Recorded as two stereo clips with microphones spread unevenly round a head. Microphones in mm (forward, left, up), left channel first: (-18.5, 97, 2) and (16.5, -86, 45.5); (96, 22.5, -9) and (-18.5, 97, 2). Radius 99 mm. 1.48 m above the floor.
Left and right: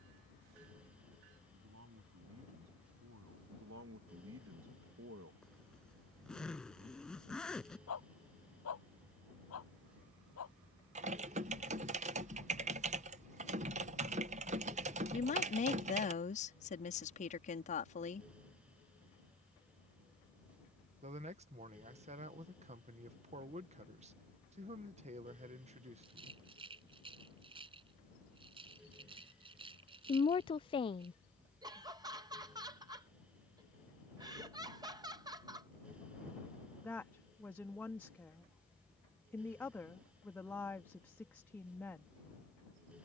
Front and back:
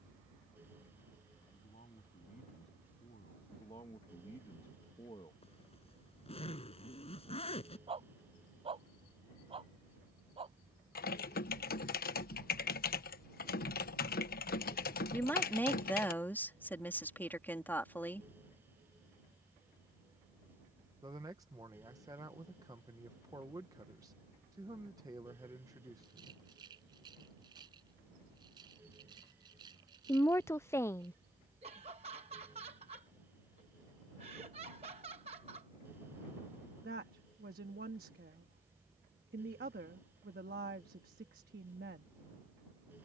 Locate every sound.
1.5 s a man speaking: 95° right; by 3.4 s 90° right
3.5 s a man speaking: 100° right
5.4 s a zipper: 10° left
7.9 s a dog barking: 100° left
10.9 s typing on a keyboard: 25° right
15.1 s a woman speaking: 45° left
21.0 s a man speaking: 140° right
26.0 s a rattle: 145° right
30.1 s a woman speaking: 40° left
31.6 s laughter: 150° right
36.8 s a woman speaking: 175° right